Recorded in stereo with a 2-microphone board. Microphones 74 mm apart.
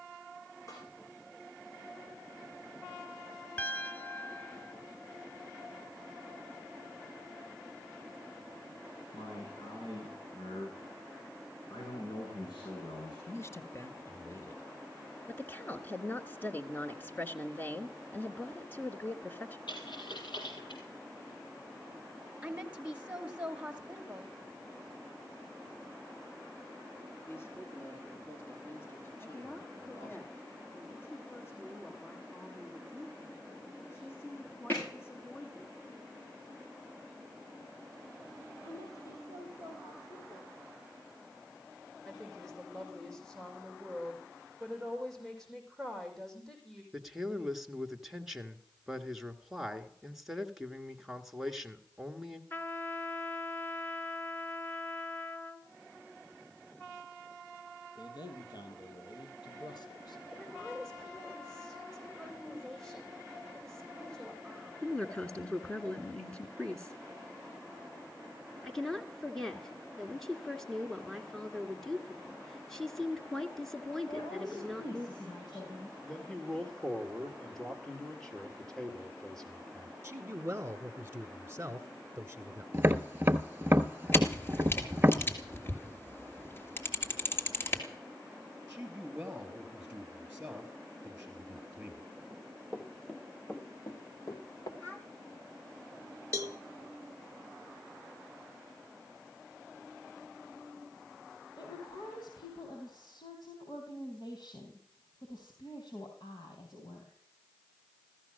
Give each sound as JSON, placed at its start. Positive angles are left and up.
{"t": 0.7, "sound": "a snare drum", "side_deg": 50, "distance_m": 7.0}
{"t": 3.6, "sound": "a piano", "side_deg": 20, "distance_m": 1.2}
{"t": 9.1, "sound": "a man speaking", "side_deg": 75, "distance_m": 8.0}
{"t": 13.3, "sound": "a man speaking", "side_deg": 40, "distance_m": 1.5}
{"t": 15.3, "sound": "a woman speaking", "side_deg": 25, "distance_m": 1.2}
{"t": 19.7, "sound": "a dropped coin", "side_deg": 85, "distance_m": 5.0}
{"t": 22.4, "sound": "a woman speaking", "side_deg": -15, "distance_m": 1.8}
{"t": 27.3, "sound": "a man speaking", "side_deg": 30, "distance_m": 3.5}
{"t": 29.2, "sound": "a woman speaking", "side_deg": 30, "distance_m": 8.0}
{"t": 34.7, "sound": "hammering", "side_deg": 25, "distance_m": 9.0}
{"t": 38.6, "sound": "a woman speaking", "side_deg": 50, "distance_m": 3.5}
{"t": 42.0, "sound": "a woman speaking", "side_deg": 5, "distance_m": 6.0}
{"t": 46.9, "sound": "a man speaking", "side_deg": -5, "distance_m": 1.4}
{"t": 52.5, "sound": "a trumpet", "side_deg": 25, "distance_m": 1.6}
{"t": 58.0, "sound": "a man speaking", "side_deg": 65, "distance_m": 4.0}
{"t": 60.3, "sound": "a woman speaking", "side_deg": 5, "distance_m": 8.0}
{"t": 64.8, "sound": "a woman speaking", "side_deg": 15, "distance_m": 1.7}
{"t": 68.6, "sound": "a woman speaking", "side_deg": 5, "distance_m": 1.8}
{"t": 74.1, "sound": "a woman speaking", "side_deg": 65, "distance_m": 5.5}
{"t": 76.0, "sound": "a man speaking", "side_deg": 5, "distance_m": 2.0}
{"t": 80.0, "sound": "a man speaking", "side_deg": -30, "distance_m": 1.2}
{"t": 82.7, "sound": "tapping", "side_deg": -30, "distance_m": 0.8}
{"t": 84.1, "sound": "a camera shutter", "side_deg": 30, "distance_m": 2.5}
{"t": 88.7, "sound": "a man speaking", "side_deg": -15, "distance_m": 2.5}
{"t": 92.3, "sound": "running footsteps", "side_deg": -10, "distance_m": 2.5}
{"t": 94.8, "sound": "a child speaking", "side_deg": 25, "distance_m": 3.0}
{"t": 96.3, "sound": "a cowbell", "side_deg": -40, "distance_m": 0.8}
{"t": 101.6, "sound": "a woman speaking", "side_deg": 65, "distance_m": 4.0}